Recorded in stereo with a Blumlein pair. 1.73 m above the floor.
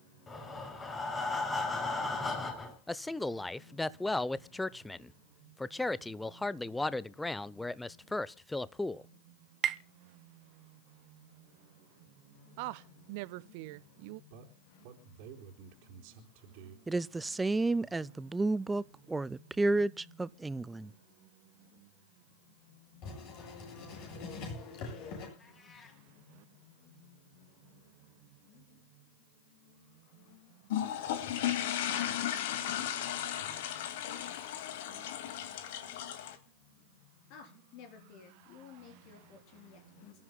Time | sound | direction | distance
0.3 | breathing | 20° left | 5.5 m
2.9 | a man speaking | 5° left | 0.7 m
9.6 | tapping | 25° right | 0.8 m
12.6 | a woman speaking | 45° right | 0.9 m
14.3 | a man speaking | 45° right | 3.5 m
16.9 | a woman speaking | 10° right | 0.5 m
23.0 | writing | 40° left | 8.5 m
25.4 | a cat meowing | 20° left | 7.5 m
30.7 | a toilet flushing | 55° left | 2 m
37.3 | a woman speaking | 40° left | 4 m